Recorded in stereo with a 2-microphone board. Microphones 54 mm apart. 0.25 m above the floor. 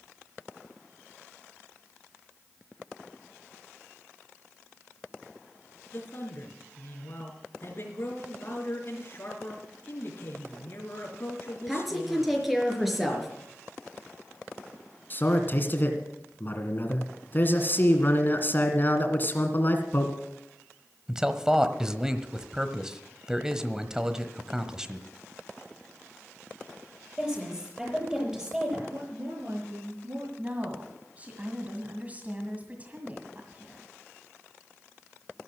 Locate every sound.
5.9 s a man speaking: 45° left (ahead or behind), 4 m
11.7 s a woman speaking: centre (ahead or behind), 4.5 m
15.1 s a man speaking: 35° left (ahead or behind), 2.5 m
21.1 s a man speaking: 10° right (ahead or behind), 1.1 m
27.2 s a woman speaking: 15° right (ahead or behind), 6.5 m
28.9 s a woman speaking: 60° right (ahead or behind), 6 m
30.4 s a woman speaking: 30° right (ahead or behind), 1.9 m